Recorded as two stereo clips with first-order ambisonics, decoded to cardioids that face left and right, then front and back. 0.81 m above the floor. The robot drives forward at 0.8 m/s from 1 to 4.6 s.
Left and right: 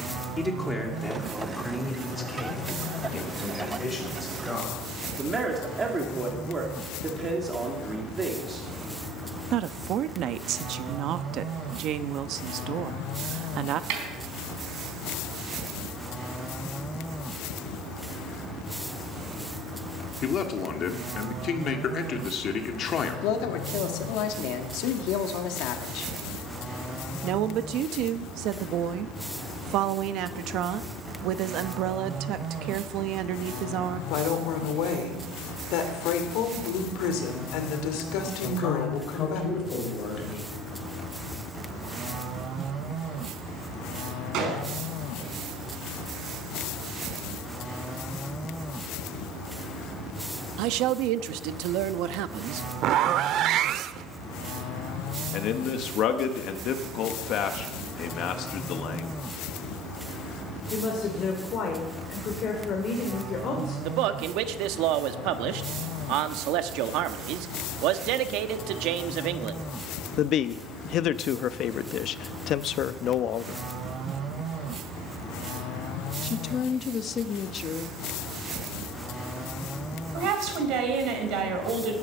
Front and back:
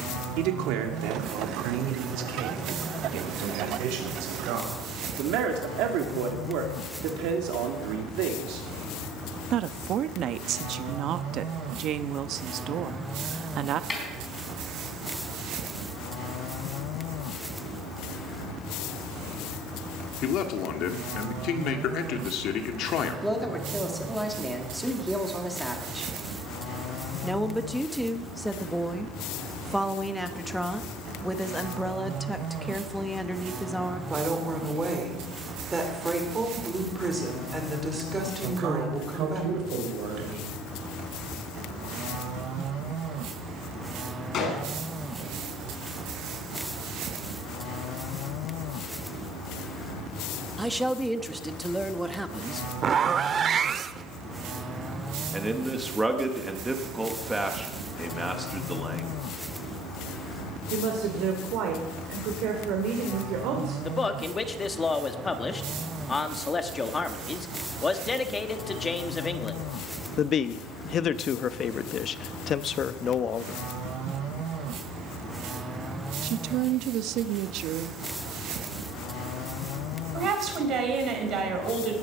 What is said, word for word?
He declared that while praying in his cave, he had visions of God. The merit of every poetic work depends on three things. Not a fortnight since you knocked at Jane Wilson's door. And I... He left London, and the Kingmaker entered the city in triumph. A blow that would kill a civilized man soon heals on a savage. No one but you two, said the boy, following after Trot, with his umbrella tucked carefully underneath his arm. Why don't run away? That frightful blue prism and the disgusting girl will come back before you are. I shall be interested to learn what happens. And in this rugged and difficult fashion, they mastered the language. You must observe quiet and prepare for a meeting with your own. The book in which this law was published, On Celestial Harmonies, was dedicated to James of England. The bee, hitherto her favorite dish, tempts her no longer. She turned to the signature. Perhaps when Diana and I are old and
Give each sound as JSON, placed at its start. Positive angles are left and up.
{"t": 0.4, "sound": "a man speaking", "azimuth_deg": 175, "distance_m": 2.5}
{"t": 5.2, "sound": "a man speaking", "azimuth_deg": -160, "distance_m": 1.9}
{"t": 9.5, "sound": "a woman speaking", "azimuth_deg": -130, "distance_m": 0.7}
{"t": 13.9, "sound": "a snare drum", "azimuth_deg": -70, "distance_m": 3.5}
{"t": 20.2, "sound": "a man speaking", "azimuth_deg": 35, "distance_m": 1.7}
{"t": 23.1, "sound": "a man speaking", "azimuth_deg": 85, "distance_m": 1.8}
{"t": 27.2, "sound": "a woman speaking", "azimuth_deg": -85, "distance_m": 0.9}
{"t": 34.1, "sound": "a woman speaking", "azimuth_deg": 100, "distance_m": 3.5}
{"t": 38.4, "sound": "a man speaking", "azimuth_deg": 145, "distance_m": 4.5}
{"t": 44.3, "sound": "a gunshot", "azimuth_deg": -50, "distance_m": 5.0}
{"t": 50.6, "sound": "a man speaking", "azimuth_deg": -90, "distance_m": 0.7}
{"t": 52.8, "sound": "a zipper", "azimuth_deg": -120, "distance_m": 0.6}
{"t": 55.3, "sound": "a man speaking", "azimuth_deg": 95, "distance_m": 1.3}
{"t": 60.7, "sound": "a woman speaking", "azimuth_deg": 145, "distance_m": 2.5}
{"t": 63.9, "sound": "a man speaking", "azimuth_deg": -70, "distance_m": 1.2}
{"t": 70.2, "sound": "a man speaking", "azimuth_deg": 50, "distance_m": 0.6}
{"t": 76.2, "sound": "a woman speaking", "azimuth_deg": 150, "distance_m": 0.8}
{"t": 80.1, "sound": "a woman speaking", "azimuth_deg": -125, "distance_m": 4.0}